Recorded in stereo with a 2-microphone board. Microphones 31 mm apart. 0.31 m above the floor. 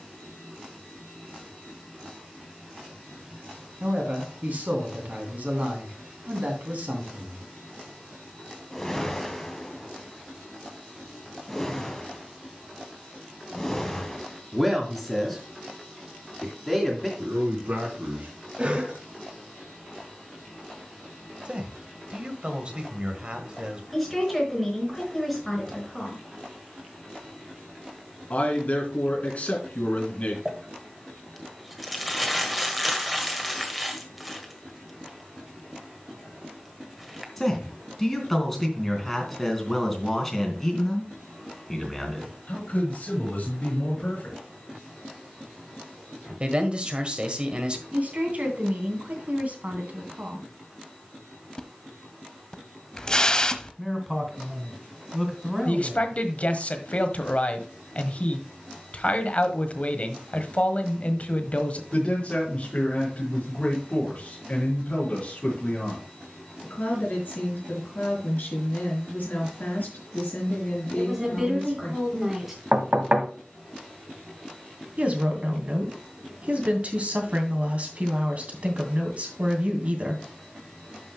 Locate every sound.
3.8 s a man speaking: 60° right (ahead or behind), 3.5 m
8.7 s a whoosh: 10° left (ahead or behind), 1.8 m
14.5 s a man speaking: 10° right (ahead or behind), 2 m
17.2 s a man speaking: 65° right (ahead or behind), 3.5 m
18.6 s a cough: 35° right (ahead or behind), 1.6 m
21.4 s a man speaking: 30° right (ahead or behind), 1.7 m
23.9 s a woman speaking: 5° left (ahead or behind), 4 m
28.3 s a man speaking: 45° left (ahead or behind), 3.5 m
30.4 s crumpling: 5° right (ahead or behind), 1.6 m
37.4 s a man speaking: 10° left (ahead or behind), 3 m
42.5 s a man speaking: 50° left (ahead or behind), 6 m
46.4 s a man speaking: 30° right (ahead or behind), 1.5 m
47.9 s a woman speaking: 50° right (ahead or behind), 2.5 m
51.6 s a splash: 25° left (ahead or behind), 0.7 m
53.8 s a man speaking: centre (ahead or behind), 2.5 m
55.6 s a man speaking: 45° left (ahead or behind), 1.4 m
61.9 s a man speaking: 35° left (ahead or behind), 5 m
66.6 s a woman speaking: 65° left (ahead or behind), 4.5 m
71.0 s a woman speaking: 10° right (ahead or behind), 2.5 m
72.7 s knocking: 50° right (ahead or behind), 1.8 m
75.0 s a woman speaking: 40° right (ahead or behind), 2.5 m